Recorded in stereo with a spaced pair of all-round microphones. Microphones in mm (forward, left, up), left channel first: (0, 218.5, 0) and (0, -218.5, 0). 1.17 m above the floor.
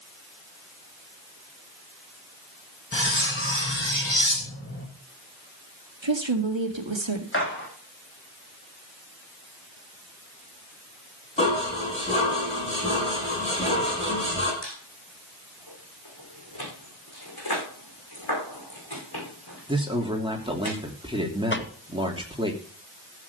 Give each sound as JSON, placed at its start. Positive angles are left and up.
{"t": 2.9, "sound": "cutlery clinking", "side_deg": 30, "distance_m": 3.5}
{"t": 6.0, "sound": "a woman speaking", "side_deg": -85, "distance_m": 1.9}
{"t": 7.3, "sound": "a gunshot", "side_deg": 25, "distance_m": 3.5}
{"t": 11.4, "sound": "dishes clattering", "side_deg": 15, "distance_m": 7.5}
{"t": 14.6, "sound": "a squeak", "side_deg": 55, "distance_m": 5.5}
{"t": 19.7, "sound": "a man speaking", "side_deg": -10, "distance_m": 3.0}
{"t": 21.5, "sound": "a snare drum", "side_deg": 25, "distance_m": 0.9}